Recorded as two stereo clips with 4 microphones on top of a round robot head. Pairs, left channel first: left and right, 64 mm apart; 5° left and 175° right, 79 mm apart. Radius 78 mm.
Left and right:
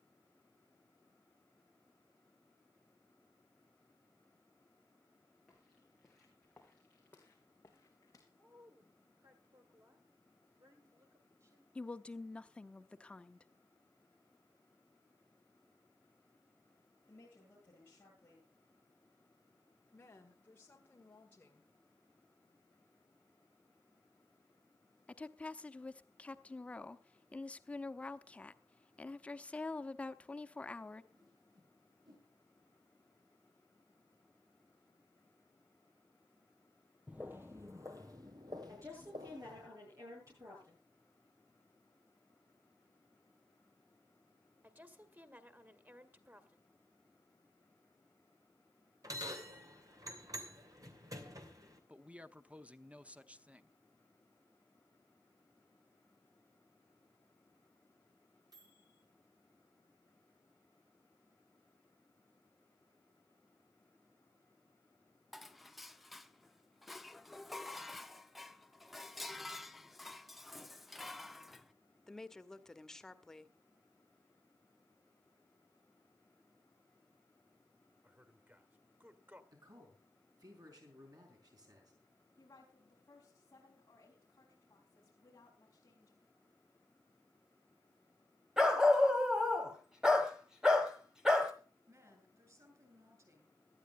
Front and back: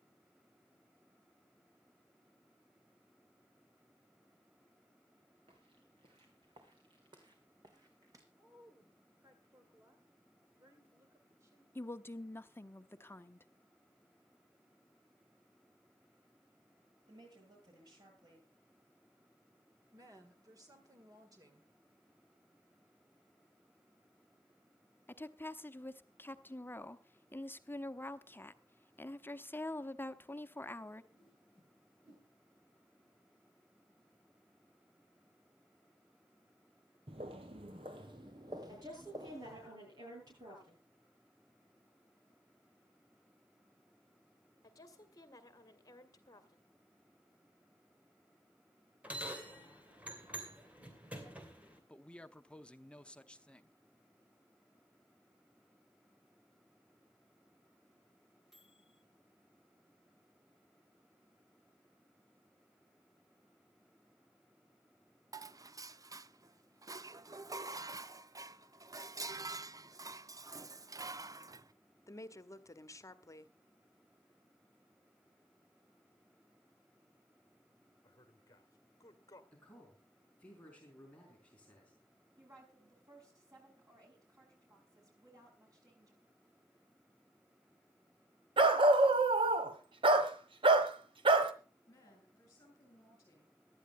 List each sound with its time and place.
5.5 s footsteps: straight behind, 4.5 m; by 8.2 s 135° left, 2.5 m
8.4 s a woman speaking: 125° right, 2.5 m
11.8 s a woman speaking: 30° left, 0.8 m
17.1 s a woman speaking: 155° left, 9.5 m
19.9 s a woman speaking: 150° left, 2 m
25.1 s a woman speaking: 40° left, 1.0 m
31.1 s a whoosh: 105° right, 9 m
37.1 s footsteps: 165° right, 0.9 m; by 39.7 s 115° right, 1.7 m
38.7 s a woman speaking: 135° right, 9.5 m
44.6 s a woman speaking: 35° right, 2.0 m
49.0 s a bell: 105° right, 3 m
51.9 s a man speaking: 55° right, 0.9 m
58.5 s a microwave: 90° right, 3.5 m
65.3 s dishes clattering: 175° right, 0.7 m
72.1 s a woman speaking: 10° left, 1.2 m
78.0 s a man speaking: 40° right, 2 m
79.5 s a man speaking: 70° right, 5 m
82.4 s a woman speaking: 145° left, 4.5 m
88.6 s a dog barking: 170° right, 1.4 m
91.9 s a woman speaking: 55° right, 7 m